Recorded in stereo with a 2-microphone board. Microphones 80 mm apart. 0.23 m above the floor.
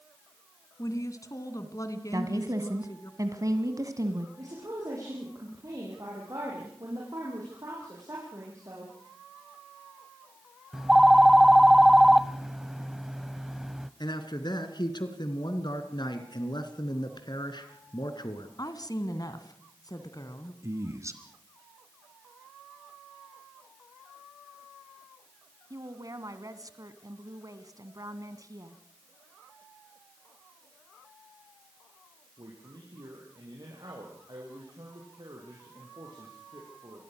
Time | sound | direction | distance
0.8 | a woman speaking | 45° left (ahead or behind) | 2.5 m
2.1 | a woman speaking | 45° right (ahead or behind) | 1.7 m
4.4 | a woman speaking | 45° right (ahead or behind) | 7.5 m
10.7 | a phone ringing | 5° right (ahead or behind) | 0.7 m
14.0 | a man speaking | 65° left (ahead or behind) | 3 m
18.6 | a woman speaking | 50° left (ahead or behind) | 2 m
20.6 | a man speaking | 40° right (ahead or behind) | 2.5 m
25.7 | a woman speaking | 45° right (ahead or behind) | 1.8 m
32.4 | a man speaking | 55° right (ahead or behind) | 6.5 m